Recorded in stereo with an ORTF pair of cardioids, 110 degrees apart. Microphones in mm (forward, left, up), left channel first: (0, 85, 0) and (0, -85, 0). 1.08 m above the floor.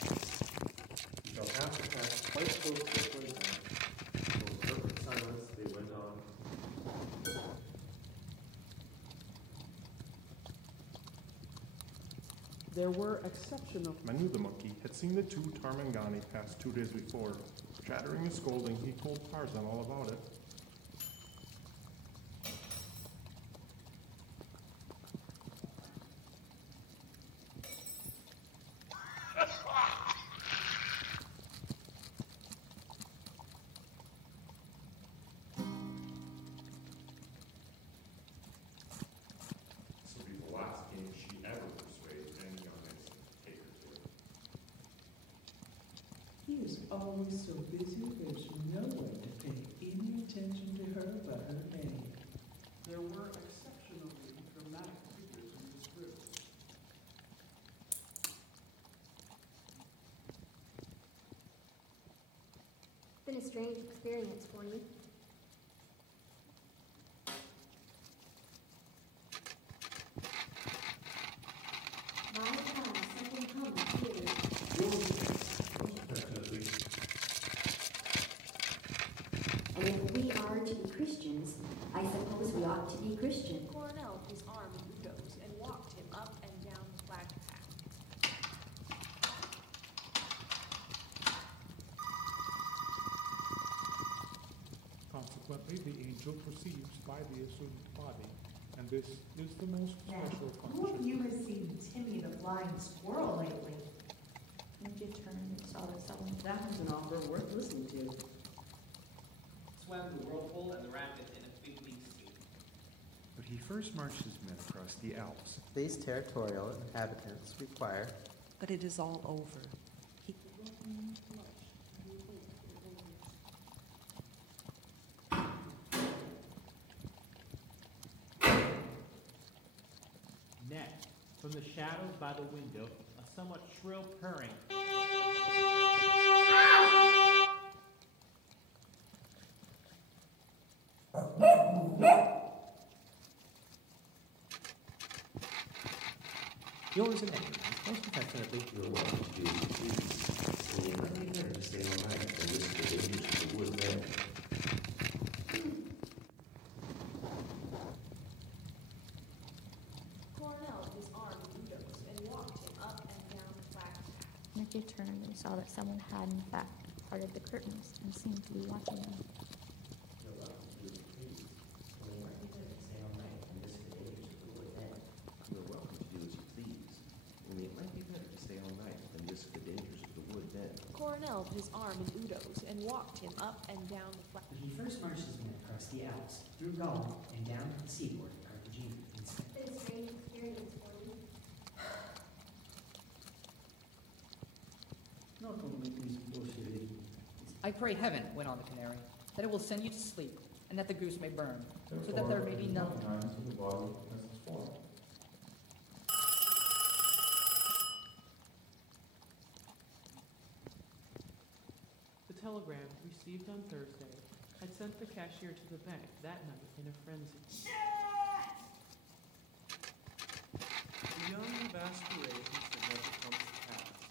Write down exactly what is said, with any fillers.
So after that quite close to the playtime, so perfect silence, they went on. There were exceptional. Manu the monkey had seen the two Tarmangani pass two days before. Chattering and scolding, he told Tarzan all about it. Always so busy, there's no one to pay any attention to her but her maid. There were exceptionally dramatic figures in this group. It's been a strange experience for you. Christians, I suppose we ought to be Christian. Coronel disarmed Udos and walked him up and down the flag path. Consequently, the angel perceives by the assumed body, and this is the most special function. Who of you has seen Timmy the flying squirrel lately? If you turned and saw that someone, that was an offer worth listening to. Swam the whirlpool and the rapids in a big leaf suit. But he first marched his men across the Alps. These territorial inhabitants require. But it is all over. He Next, from the shadows by the window, a somewhat shrill purring. Yours and Edward, most affectionately, your wife to do is saying, let me learn to stay all night and listen to the music of the wood there. Coronel disarmed Udos and walked him up and down the flag path. Nicky turned and saw that someone had, in fact, parted the curtains and seemed to be watching them. Coronel his arm in Udos and walked him up and down the flat. But he first marched his men across the Alps, through Gaul, and down to the seaboard of Carthagena. It's been a strange experience for you. I pray heaven, went on the canary, that it will send you to sleep, and that the goose may burn, therefore, so that there may be nothing. The body as its form. Telegram received on Thursday had sent the cashier to the bank that night in a frenzy. The young masquerade had to come to pass.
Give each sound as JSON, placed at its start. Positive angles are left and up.
{"t": 1.2, "sound": "a man speaking", "azimuth_deg": -55, "distance_m": 1.8}
{"t": 7.2, "sound": "dishes clattering", "azimuth_deg": 25, "distance_m": 5.5}
{"t": 12.7, "sound": "a woman speaking", "azimuth_deg": 25, "distance_m": 0.5}
{"t": 14.0, "sound": "a man speaking", "azimuth_deg": -65, "distance_m": 0.7}
{"t": 21.0, "sound": "a microwave", "azimuth_deg": 50, "distance_m": 1.2}
{"t": 22.4, "sound": "cutlery clinking", "azimuth_deg": 5, "distance_m": 3.0}
{"t": 28.9, "sound": "a cough", "azimuth_deg": 55, "distance_m": 0.7}
{"t": 35.6, "sound": "a guitar", "azimuth_deg": -20, "distance_m": 0.8}
{"t": 40.0, "sound": "a man speaking", "azimuth_deg": 55, "distance_m": 4.0}
{"t": 46.5, "sound": "a woman speaking", "azimuth_deg": 60, "distance_m": 2.0}
{"t": 52.8, "sound": "a woman speaking", "azimuth_deg": 10, "distance_m": 5.0}
{"t": 56.3, "sound": "a crack", "azimuth_deg": 0, "distance_m": 1.3}
{"t": 63.3, "sound": "a woman speaking", "azimuth_deg": 20, "distance_m": 1.5}
{"t": 67.3, "sound": "a snare drum", "azimuth_deg": 10, "distance_m": 1.3}
{"t": 72.3, "sound": "a woman speaking", "azimuth_deg": 45, "distance_m": 3.0}
{"t": 74.8, "sound": "a man speaking", "azimuth_deg": 25, "distance_m": 3.0}
{"t": 79.8, "sound": "a woman speaking", "azimuth_deg": -10, "distance_m": 2.5}
{"t": 83.7, "sound": "a woman speaking", "azimuth_deg": 0, "distance_m": 1.8}
{"t": 88.2, "sound": "typing on a keyboard", "azimuth_deg": 40, "distance_m": 1.1}
{"t": 92.0, "sound": "a phone ringing", "azimuth_deg": -25, "distance_m": 1.9}
{"t": 95.1, "sound": "a man speaking", "azimuth_deg": -55, "distance_m": 0.8}
{"t": 100.0, "sound": "a woman speaking", "azimuth_deg": 20, "distance_m": 6.0}
{"t": 104.8, "sound": "a woman speaking", "azimuth_deg": 5, "distance_m": 2.5}
{"t": 106.4, "sound": "a woman speaking", "azimuth_deg": 65, "distance_m": 1.4}
{"t": 109.8, "sound": "a man speaking", "azimuth_deg": 5, "distance_m": 5.0}
{"t": 113.4, "sound": "a man speaking", "azimuth_deg": -10, "distance_m": 0.9}
{"t": 115.8, "sound": "a man speaking", "azimuth_deg": 25, "distance_m": 0.9}
{"t": 118.6, "sound": "a woman speaking", "azimuth_deg": -50, "distance_m": 0.5}
{"t": 120.4, "sound": "a woman speaking", "azimuth_deg": -30, "distance_m": 2.0}
{"t": 125.3, "sound": "a door slam", "azimuth_deg": -10, "distance_m": 6.0}
{"t": 130.6, "sound": "a man speaking", "azimuth_deg": 10, "distance_m": 1.0}
{"t": 134.7, "sound": "a violin", "azimuth_deg": 40, "distance_m": 0.6}
{"t": 136.5, "sound": "a shout", "azimuth_deg": 30, "distance_m": 4.5}
{"t": 141.1, "sound": "a dog barking", "azimuth_deg": -5, "distance_m": 2.0}
{"t": 146.9, "sound": "a man speaking", "azimuth_deg": -25, "distance_m": 1.0}
{"t": 148.7, "sound": "a man speaking", "azimuth_deg": 65, "distance_m": 3.0}
{"t": 155.5, "sound": "throat clearing", "azimuth_deg": 30, "distance_m": 3.5}
{"t": 160.3, "sound": "a woman speaking", "azimuth_deg": 35, "distance_m": 2.5}
{"t": 164.6, "sound": "a woman speaking", "azimuth_deg": 70, "distance_m": 0.5}
{"t": 168.9, "sound": "a pop", "azimuth_deg": 0, "distance_m": 0.5}
{"t": 170.2, "sound": "a man speaking", "azimuth_deg": 65, "distance_m": 5.0}
{"t": 175.5, "sound": "a man speaking", "azimuth_deg": 60, "distance_m": 1.0}
{"t": 180.9, "sound": "a woman speaking", "azimuth_deg": -40, "distance_m": 0.7}
{"t": 184.5, "sound": "a man speaking", "azimuth_deg": 30, "distance_m": 2.5}
{"t": 189.5, "sound": "a woman speaking", "azimuth_deg": 65, "distance_m": 4.5}
{"t": 191.8, "sound": "breathing", "azimuth_deg": 65, "distance_m": 3.0}
{"t": 195.4, "sound": "a man speaking", "azimuth_deg": 0, "distance_m": 3.0}
{"t": 197.6, "sound": "a man speaking", "azimuth_deg": 40, "distance_m": 0.8}
{"t": 201.9, "sound": "a man speaking", "azimuth_deg": 30, "distance_m": 5.0}
{"t": 206.1, "sound": "a phone ringing", "azimuth_deg": 0, "distance_m": 1.7}
{"t": 212.3, "sound": "a woman speaking", "azimuth_deg": -5, "distance_m": 0.8}
{"t": 217.5, "sound": "a shout", "azimuth_deg": 55, "distance_m": 1.6}
{"t": 221.2, "sound": "a man speaking", "azimuth_deg": -60, "distance_m": 1.0}